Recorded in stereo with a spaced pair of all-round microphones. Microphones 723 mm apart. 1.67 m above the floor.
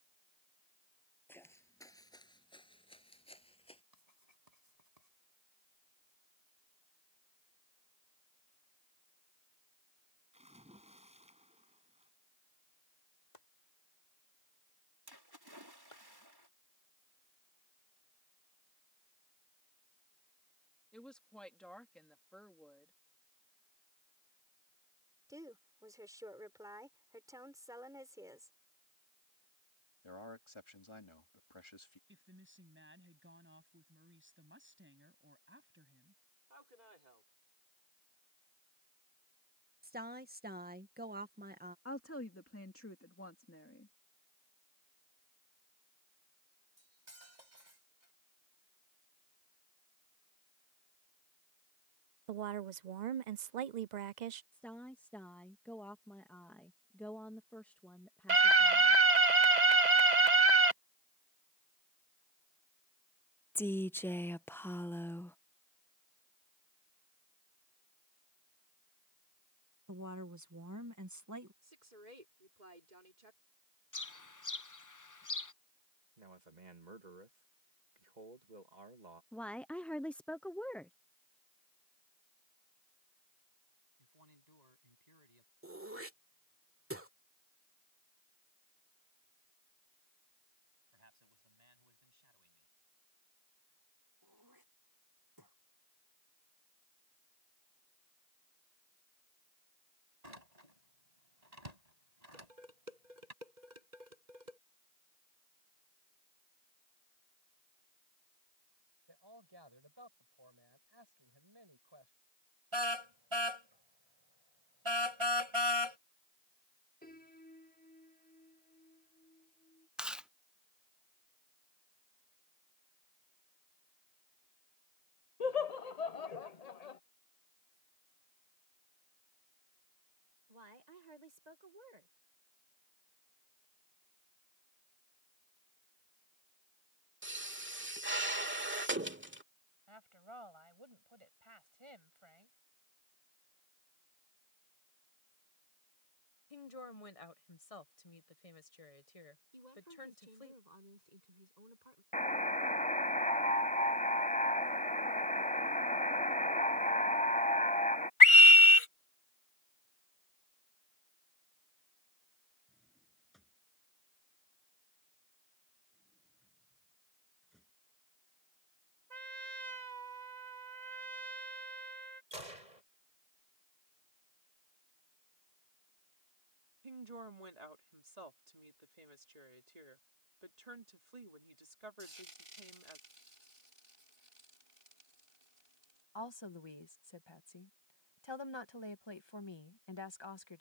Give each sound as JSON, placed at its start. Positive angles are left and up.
{"t": 1.3, "sound": "footsteps", "side_deg": 5}
{"t": 3.9, "sound": "writing", "side_deg": -60}
{"t": 10.3, "sound": "a splash", "side_deg": -10}
{"t": 13.3, "sound": "chopping", "side_deg": 45}
{"t": 15.1, "sound": "a splash", "side_deg": -30}
{"t": 20.9, "sound": "a woman speaking", "side_deg": 0}
{"t": 25.3, "sound": "a woman speaking", "side_deg": -5}
{"t": 30.0, "sound": "a man speaking", "side_deg": 40}
{"t": 32.1, "sound": "a woman speaking", "side_deg": -15}
{"t": 36.5, "sound": "a man speaking", "side_deg": -75}
{"t": 39.8, "sound": "a woman speaking", "side_deg": -15}
{"t": 41.9, "sound": "a woman speaking", "side_deg": 20}
{"t": 46.8, "sound": "cutlery clinking", "side_deg": -75}
{"t": 52.3, "sound": "a woman speaking", "side_deg": -75}
{"t": 54.5, "sound": "a woman speaking", "side_deg": 0}
{"t": 58.3, "sound": "a scream", "side_deg": -70}
{"t": 63.5, "sound": "a woman speaking", "side_deg": 5}
{"t": 69.9, "sound": "a woman speaking", "side_deg": -25}
{"t": 71.6, "sound": "a woman speaking", "side_deg": -85}
{"t": 73.9, "sound": "a bird", "side_deg": 25}
{"t": 76.2, "sound": "a man speaking", "side_deg": -75}
{"t": 79.3, "sound": "a woman speaking", "side_deg": 0}
{"t": 84.0, "sound": "a man speaking", "side_deg": -65}
{"t": 85.6, "sound": "throat clearing", "side_deg": -20}
{"t": 90.9, "sound": "a man speaking", "side_deg": -65}
{"t": 94.2, "sound": "throat clearing", "side_deg": -30}
{"t": 100.2, "sound": "a door slam", "side_deg": -60}
{"t": 102.3, "sound": "dishes clattering", "side_deg": -75}
{"t": 109.1, "sound": "a man speaking", "side_deg": -35}
{"t": 112.7, "sound": "a car horn", "side_deg": -40}
{"t": 117.0, "sound": "a piano", "side_deg": 10}
{"t": 120.0, "sound": "chewing", "side_deg": 0}
{"t": 125.4, "sound": "laughter", "side_deg": 60}
{"t": 130.5, "sound": "a woman speaking", "side_deg": -65}
{"t": 137.2, "sound": "a pop", "side_deg": -15}
{"t": 139.9, "sound": "a woman speaking", "side_deg": -40}
{"t": 146.5, "sound": "a woman speaking", "side_deg": 50}
{"t": 149.5, "sound": "a woman speaking", "side_deg": -65}
{"t": 152.1, "sound": "a buzzer", "side_deg": 10}
{"t": 158.2, "sound": "a scream", "side_deg": 40}
{"t": 162.7, "sound": "a drawer", "side_deg": 0}
{"t": 169.1, "sound": "a trumpet", "side_deg": -60}
{"t": 172.3, "sound": "a gunshot", "side_deg": -75}
{"t": 176.8, "sound": "a woman speaking", "side_deg": -60}
{"t": 182.0, "sound": "frying", "side_deg": -45}
{"t": 186.2, "sound": "a woman speaking", "side_deg": 35}